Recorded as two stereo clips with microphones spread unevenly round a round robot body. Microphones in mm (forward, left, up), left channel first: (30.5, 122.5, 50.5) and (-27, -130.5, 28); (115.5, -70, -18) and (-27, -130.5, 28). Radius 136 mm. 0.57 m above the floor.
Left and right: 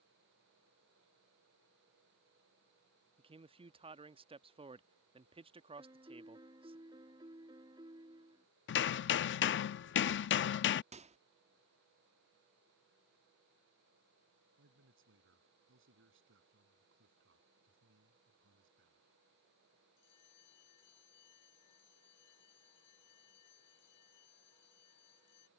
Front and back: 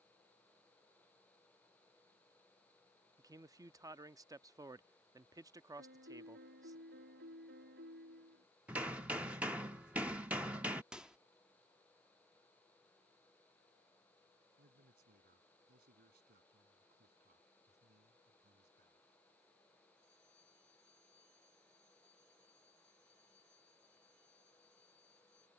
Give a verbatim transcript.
He came a few tottering steps forward, then pitched across the table. Five minutes later, Elsevier stepped onto the cliff top with me upon his back.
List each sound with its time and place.
3.2 s a man speaking: 80° right
5.8 s a piano: straight behind
8.7 s hammering: 105° left
10.9 s a microwave: 55° right
14.6 s a man speaking: 145° right
20.0 s a bell: 95° left